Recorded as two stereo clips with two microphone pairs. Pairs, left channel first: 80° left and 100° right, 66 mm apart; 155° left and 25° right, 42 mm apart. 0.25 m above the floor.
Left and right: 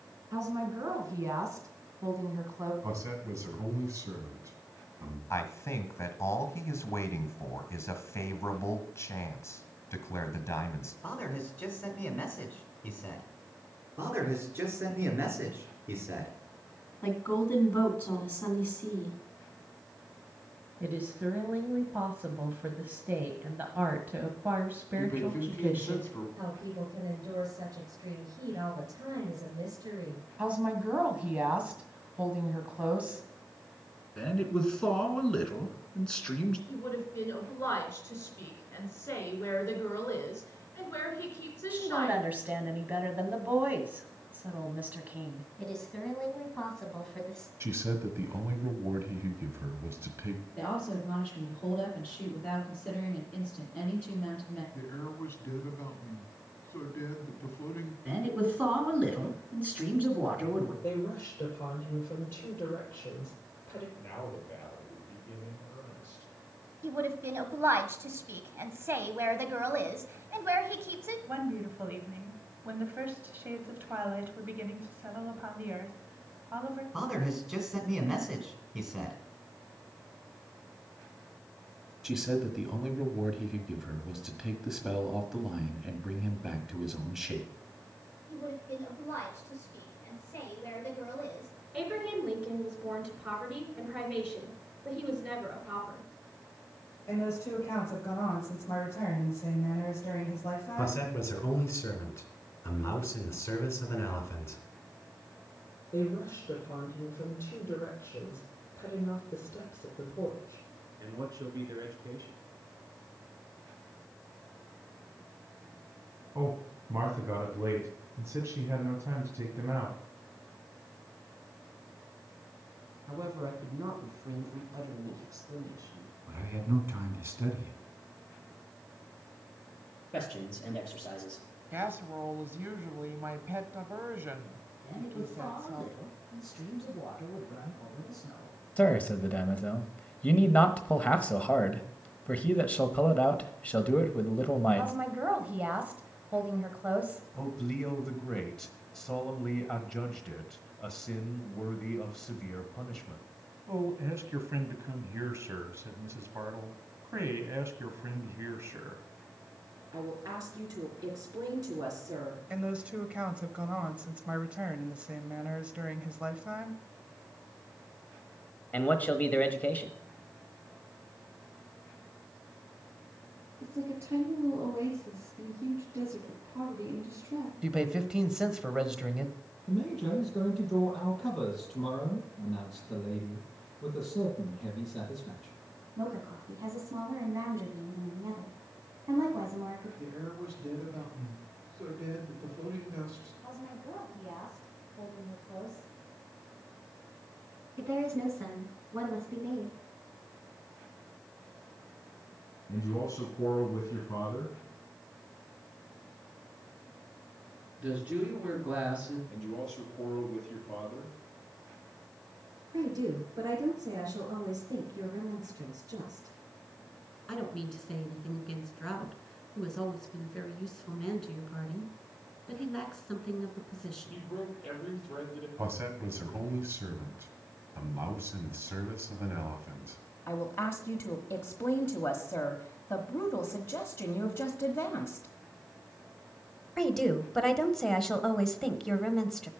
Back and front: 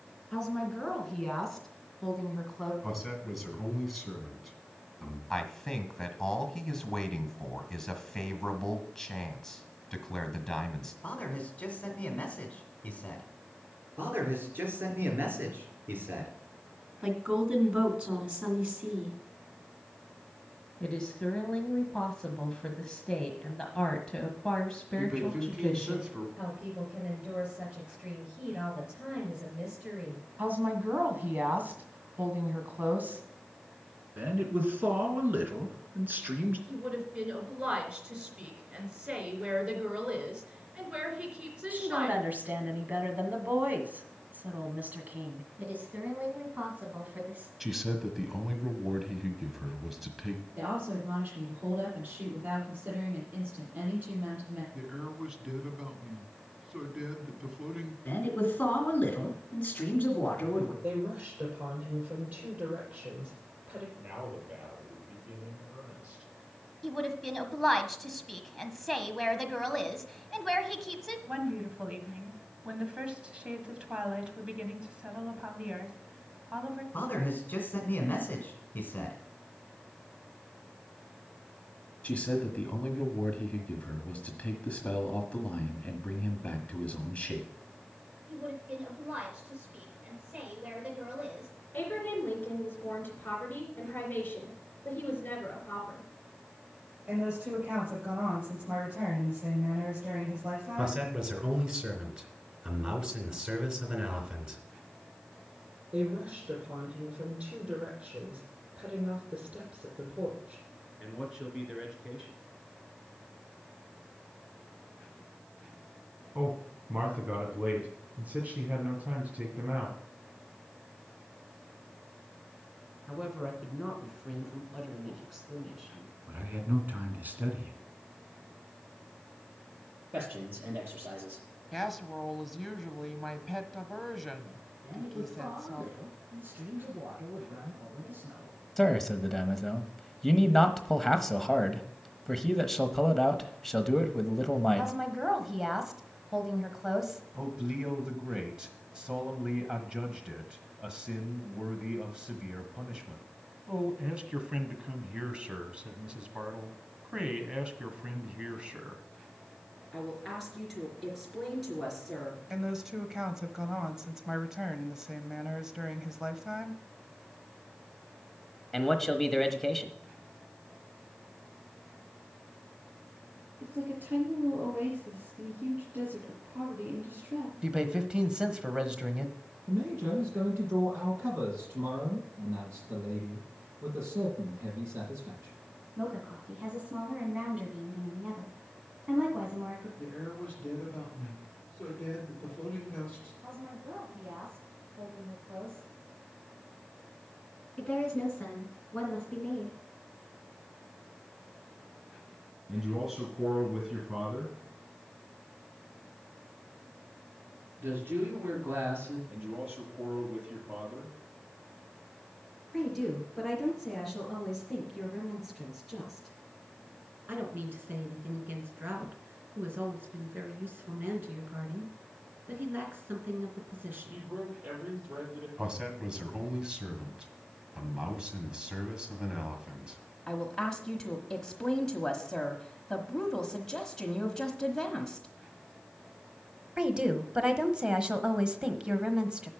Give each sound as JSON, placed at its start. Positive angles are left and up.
{"t": 0.3, "sound": "a woman speaking", "azimuth_deg": -125, "distance_m": 3.0}
{"t": 2.8, "sound": "a man speaking", "azimuth_deg": -115, "distance_m": 2.5}
{"t": 5.3, "sound": "a man speaking", "azimuth_deg": 80, "distance_m": 1.7}
{"t": 11.0, "sound": "a man speaking", "azimuth_deg": 140, "distance_m": 1.7}
{"t": 14.0, "sound": "a man speaking", "azimuth_deg": -45, "distance_m": 3.5}
{"t": 17.0, "sound": "a woman speaking", "azimuth_deg": 20, "distance_m": 3.0}
{"t": 20.8, "sound": "a woman speaking", "azimuth_deg": -140, "distance_m": 1.2}
{"t": 25.0, "sound": "a man speaking", "azimuth_deg": 25, "distance_m": 2.5}
{"t": 26.4, "sound": "a woman speaking", "azimuth_deg": -90, "distance_m": 3.5}
{"t": 30.4, "sound": "a woman speaking", "azimuth_deg": -35, "distance_m": 2.5}
{"t": 34.2, "sound": "a man speaking", "azimuth_deg": 5, "distance_m": 2.5}
{"t": 36.7, "sound": "a woman speaking", "azimuth_deg": 30, "distance_m": 3.5}
{"t": 41.7, "sound": "a woman speaking", "azimuth_deg": -45, "distance_m": 1.9}
{"t": 45.6, "sound": "a woman speaking", "azimuth_deg": 0, "distance_m": 2.5}
{"t": 47.6, "sound": "a man speaking", "azimuth_deg": -105, "distance_m": 1.2}
{"t": 50.6, "sound": "a woman speaking", "azimuth_deg": 10, "distance_m": 6.0}
{"t": 54.7, "sound": "a man speaking", "azimuth_deg": 35, "distance_m": 1.9}
{"t": 58.0, "sound": "a man speaking", "azimuth_deg": -160, "distance_m": 2.0}
{"t": 60.8, "sound": "a woman speaking", "azimuth_deg": 20, "distance_m": 6.5}
{"t": 64.0, "sound": "a man speaking", "azimuth_deg": 20, "distance_m": 6.0}
{"t": 66.8, "sound": "a woman speaking", "azimuth_deg": -120, "distance_m": 1.3}
{"t": 71.3, "sound": "a woman speaking", "azimuth_deg": -65, "distance_m": 1.8}
{"t": 76.9, "sound": "a man speaking", "azimuth_deg": 180, "distance_m": 2.0}
{"t": 82.0, "sound": "a man speaking", "azimuth_deg": 180, "distance_m": 1.5}
{"t": 88.3, "sound": "a woman speaking", "azimuth_deg": 20, "distance_m": 5.5}
{"t": 91.7, "sound": "a woman speaking", "azimuth_deg": -160, "distance_m": 3.5}
{"t": 97.1, "sound": "a woman speaking", "azimuth_deg": 25, "distance_m": 5.0}
{"t": 100.8, "sound": "a man speaking", "azimuth_deg": 30, "distance_m": 3.0}
{"t": 105.9, "sound": "a woman speaking", "azimuth_deg": 30, "distance_m": 6.5}
{"t": 111.0, "sound": "a man speaking", "azimuth_deg": -95, "distance_m": 3.0}
{"t": 116.3, "sound": "a man speaking", "azimuth_deg": -65, "distance_m": 2.5}
{"t": 123.1, "sound": "a woman speaking", "azimuth_deg": -115, "distance_m": 3.0}
{"t": 126.3, "sound": "a man speaking", "azimuth_deg": -55, "distance_m": 2.5}
{"t": 130.1, "sound": "a man speaking", "azimuth_deg": 5, "distance_m": 6.5}
{"t": 131.7, "sound": "a woman speaking", "azimuth_deg": -115, "distance_m": 1.1}
{"t": 134.8, "sound": "a man speaking", "azimuth_deg": -5, "distance_m": 2.0}
{"t": 138.8, "sound": "a man speaking", "azimuth_deg": 85, "distance_m": 1.0}
{"t": 144.8, "sound": "a woman speaking", "azimuth_deg": -95, "distance_m": 1.3}
{"t": 147.3, "sound": "a man speaking", "azimuth_deg": 5, "distance_m": 1.1}
{"t": 153.7, "sound": "a man speaking", "azimuth_deg": -80, "distance_m": 1.5}
{"t": 159.9, "sound": "a woman speaking", "azimuth_deg": -115, "distance_m": 4.5}
{"t": 162.5, "sound": "a woman speaking", "azimuth_deg": -75, "distance_m": 1.0}
{"t": 168.7, "sound": "a man speaking", "azimuth_deg": 80, "distance_m": 1.1}
{"t": 173.6, "sound": "a woman speaking", "azimuth_deg": -50, "distance_m": 2.5}
{"t": 177.6, "sound": "a man speaking", "azimuth_deg": -40, "distance_m": 1.2}
{"t": 179.7, "sound": "a man speaking", "azimuth_deg": -5, "distance_m": 7.0}
{"t": 186.0, "sound": "a woman speaking", "azimuth_deg": -85, "distance_m": 2.0}
{"t": 190.0, "sound": "a man speaking", "azimuth_deg": -150, "distance_m": 4.5}
{"t": 193.4, "sound": "a woman speaking", "azimuth_deg": 0, "distance_m": 6.5}
{"t": 197.8, "sound": "a woman speaking", "azimuth_deg": -135, "distance_m": 3.0}
{"t": 202.7, "sound": "a man speaking", "azimuth_deg": 50, "distance_m": 2.5}
{"t": 207.8, "sound": "a woman speaking", "azimuth_deg": -25, "distance_m": 4.0}
{"t": 209.3, "sound": "a man speaking", "azimuth_deg": 5, "distance_m": 7.0}
{"t": 212.7, "sound": "a woman speaking", "azimuth_deg": -120, "distance_m": 3.5}
{"t": 217.3, "sound": "a woman speaking", "azimuth_deg": 0, "distance_m": 3.0}
{"t": 224.1, "sound": "a man speaking", "azimuth_deg": -5, "distance_m": 7.0}
{"t": 225.6, "sound": "a man speaking", "azimuth_deg": -80, "distance_m": 1.9}
{"t": 230.3, "sound": "a woman speaking", "azimuth_deg": 85, "distance_m": 1.2}
{"t": 236.8, "sound": "a woman speaking", "azimuth_deg": 0, "distance_m": 1.0}